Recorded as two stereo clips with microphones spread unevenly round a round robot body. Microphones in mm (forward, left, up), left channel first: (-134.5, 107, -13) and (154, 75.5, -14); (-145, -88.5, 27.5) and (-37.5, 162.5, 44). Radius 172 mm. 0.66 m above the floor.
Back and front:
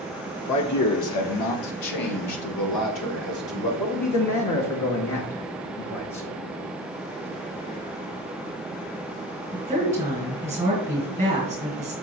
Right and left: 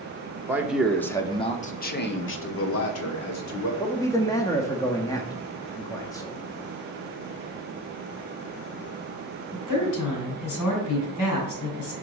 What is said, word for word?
Five years have not changed the latter as to what... What would be the manner of her going out? The third time his heart beat fast with the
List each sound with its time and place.
0.5 s a man speaking: 150° left, 1.2 m; by 3.7 s 130° right, 1.7 m
3.8 s a man speaking: 170° left, 1.0 m
9.5 s a woman speaking: 90° right, 2.5 m